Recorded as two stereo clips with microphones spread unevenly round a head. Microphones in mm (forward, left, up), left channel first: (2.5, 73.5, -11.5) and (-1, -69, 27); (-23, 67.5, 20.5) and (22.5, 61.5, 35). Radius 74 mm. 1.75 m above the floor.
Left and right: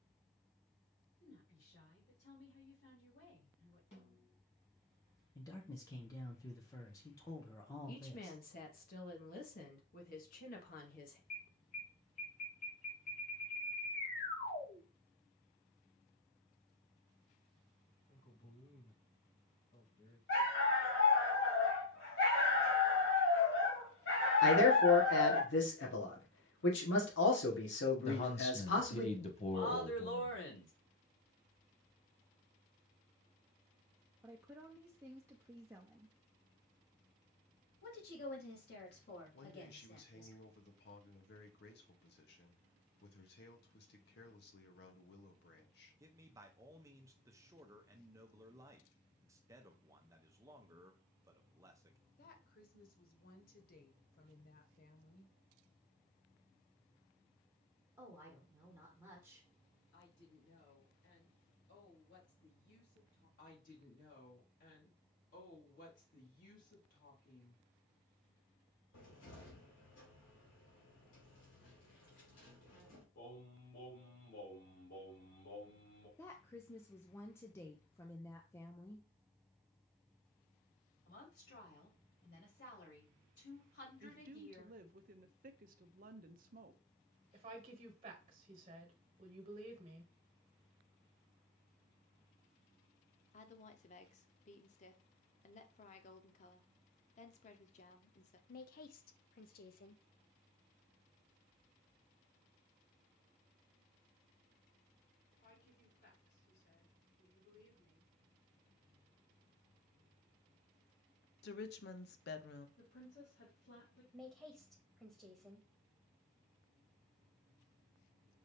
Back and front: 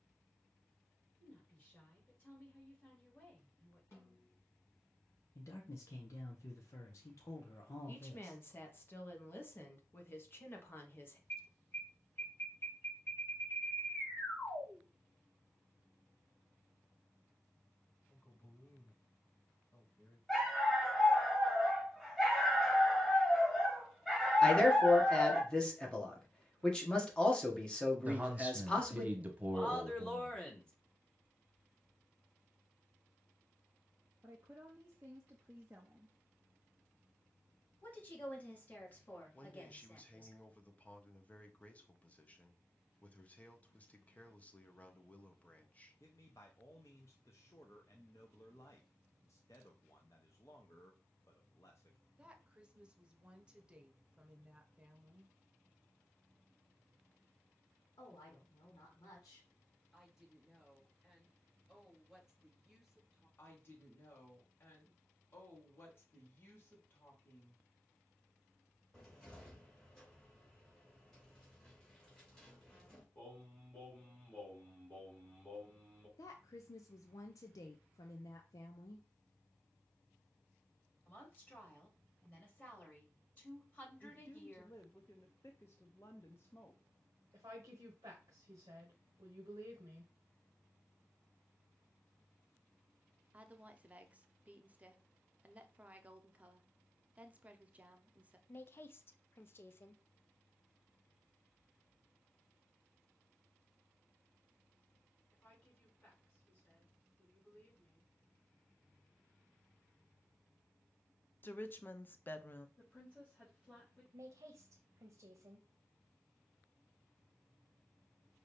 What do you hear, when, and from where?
1.2 s a woman speaking: 115° left, 3 m
3.9 s a snare drum: 135° left, 2.5 m
5.3 s a man speaking: 165° left, 0.7 m
7.9 s a woman speaking: 125° left, 1.4 m
11.3 s an alarm: 130° left, 2.5 m
18.1 s a man speaking: 135° left, 2 m
20.3 s a dog barking: 80° left, 2.5 m
24.4 s a man speaking: 95° left, 1.6 m
28.1 s a man speaking: 35° left, 1.0 m
29.5 s a man speaking: 100° left, 1.9 m
34.2 s a woman speaking: 45° right, 0.5 m
37.8 s a woman speaking: 110° left, 2 m
39.3 s a man speaking: 110° left, 1.2 m
46.0 s a man speaking: 125° right, 0.7 m
52.2 s a woman speaking: 50° left, 1.0 m
58.0 s a woman speaking: 160° right, 1.4 m
59.9 s a woman speaking: 80° left, 3 m
63.4 s a woman speaking: 125° left, 1.7 m
68.9 s a cupboard door: 90° left, 2.5 m
73.2 s singing: 110° left, 3 m
76.2 s a woman speaking: 165° left, 0.5 m
81.0 s a woman speaking: 115° left, 3.5 m
84.0 s a woman speaking: 125° right, 0.6 m
87.3 s a woman speaking: 45° right, 1.2 m
93.3 s a woman speaking: 35° left, 0.7 m
98.5 s a woman speaking: 125° left, 0.6 m
105.3 s a woman speaking: 110° left, 3 m
111.4 s a woman speaking: 115° left, 0.7 m
112.8 s a woman speaking: 100° left, 2 m
114.1 s a woman speaking: 5° right, 0.8 m